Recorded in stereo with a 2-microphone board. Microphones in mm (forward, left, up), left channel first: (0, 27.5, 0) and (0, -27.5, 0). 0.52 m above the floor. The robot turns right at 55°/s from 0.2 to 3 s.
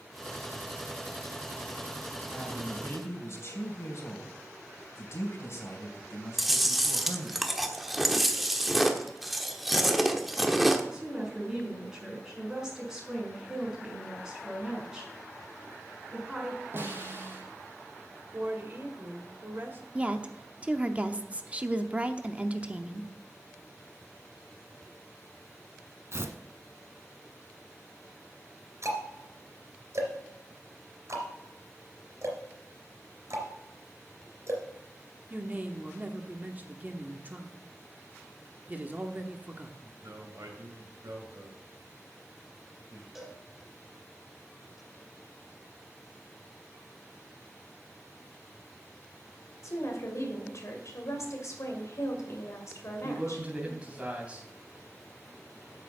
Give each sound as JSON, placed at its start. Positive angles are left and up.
{"t": 2.3, "sound": "a man speaking", "azimuth_deg": 20, "distance_m": 2.5}
{"t": 6.4, "sound": "chewing", "side_deg": -5, "distance_m": 1.0}
{"t": 10.9, "sound": "a woman speaking", "side_deg": -15, "distance_m": 5.0}
{"t": 16.7, "sound": "a snare drum", "side_deg": -40, "distance_m": 5.5}
{"t": 18.3, "sound": "a woman speaking", "side_deg": -40, "distance_m": 1.7}
{"t": 19.9, "sound": "a woman speaking", "side_deg": -20, "distance_m": 0.7}
{"t": 26.1, "sound": "tearing paper", "side_deg": -50, "distance_m": 1.2}
{"t": 28.8, "sound": "ticking", "side_deg": -55, "distance_m": 3.5}
{"t": 35.3, "sound": "a man speaking", "side_deg": -30, "distance_m": 1.1}
{"t": 40.0, "sound": "a man speaking", "side_deg": -70, "distance_m": 2.0}
{"t": 43.1, "sound": "a cowbell", "side_deg": -5, "distance_m": 2.5}
{"t": 49.6, "sound": "a woman speaking", "side_deg": 65, "distance_m": 2.5}
{"t": 53.0, "sound": "a man speaking", "side_deg": -20, "distance_m": 3.5}